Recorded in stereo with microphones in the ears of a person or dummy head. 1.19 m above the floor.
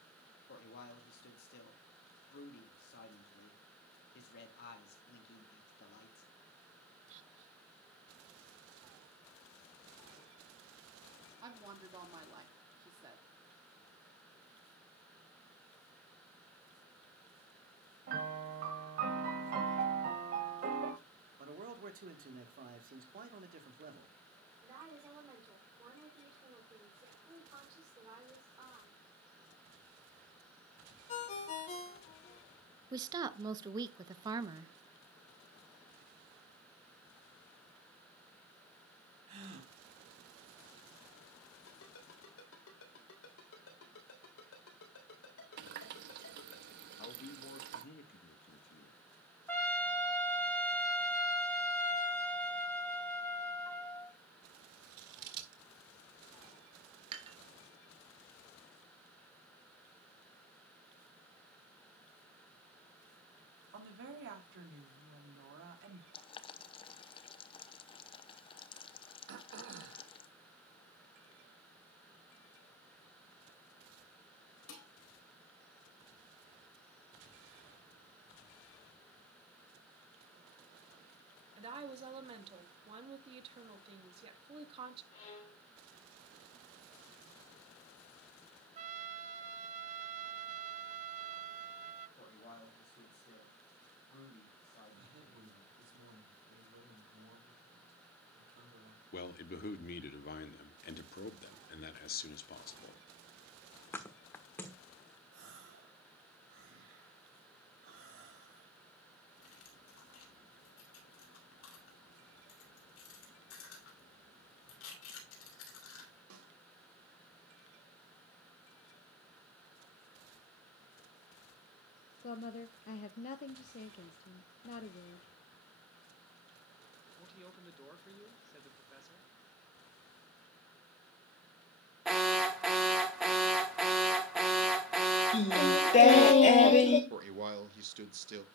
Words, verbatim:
For a while he stood still, brooding silently, his red eyes blinking at the light. I've wandered all my life, he said. But a World War Two and two net five seems quite on a different level. That is elemental. One of these will be exactly conscious that I was on. We stopped most a week with a farmer. I'll be more communicative with you. On the very afternoon when Nora and And I was elemental, one with the eternal things, yet fully conscious. For a while he stood still, brooding silently. Well, it behooved me to divine them and to probe them, and that as soon as possible. Well, Mother, I have nothing to say against him. Not a word. Won't he open the door for you? Said the professor. For a while he stood still.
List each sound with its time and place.
0.5 s a man speaking: 60° left (ahead or behind), 1.8 m
7.1 s whispering: 40° right (ahead or behind), 1.8 m
11.4 s a woman speaking: 20° right (ahead or behind), 1.9 m
18.1 s a piano: 45° right (ahead or behind), 1.4 m
21.4 s a man speaking: 50° right (ahead or behind), 1.4 m
24.6 s a woman speaking: 20° right (ahead or behind), 3 m
31.1 s a ringtone: 40° left (ahead or behind), 1.3 m
32.9 s a woman speaking: 20° right (ahead or behind), 0.7 m
39.3 s a gasp: 45° right (ahead or behind), 2 m
41.7 s a ringtone: 85° left, 3.5 m
45.6 s a running tap: 55° right (ahead or behind), 0.9 m
47.0 s a man speaking: 50° left (ahead or behind), 1.1 m
49.5 s a trumpet: 15° left (ahead or behind), 1.5 m
54.8 s scissors: 50° right (ahead or behind), 1.7 m
57.1 s dishes clattering: 35° right (ahead or behind), 1.7 m
63.7 s a woman speaking: 65° right (ahead or behind), 2 m
66.1 s boiling: 25° left (ahead or behind), 0.6 m
69.3 s throat clearing: 65° right (ahead or behind), 1.2 m
74.7 s dishes clattering: 85° left, 3.5 m
81.6 s a woman speaking: 30° right (ahead or behind), 1.5 m
85.1 s a violin: 40° left (ahead or behind), 2.5 m
88.8 s a trumpet: 40° right (ahead or behind), 0.9 m
92.2 s a man speaking: 35° left (ahead or behind), 3 m
95.0 s a man speaking: 60° right (ahead or behind), 4 m
99.1 s a man speaking: 40° left (ahead or behind), 0.8 m
103.9 s a thud: 15° left (ahead or behind), 1.2 m
105.3 s a gasp: 65° right (ahead or behind), 4 m
109.4 s cutlery clinking: 80° left, 3 m
116.3 s a snare drum: 75° right (ahead or behind), 2 m
122.2 s a woman speaking: 45° left (ahead or behind), 0.5 m
127.2 s a man speaking: centre (ahead or behind), 1.1 m
132.1 s an alarm: centre (ahead or behind), 1.5 m
135.3 s singing: 35° left (ahead or behind), 1.1 m
137.1 s a man speaking: 45° right (ahead or behind), 0.9 m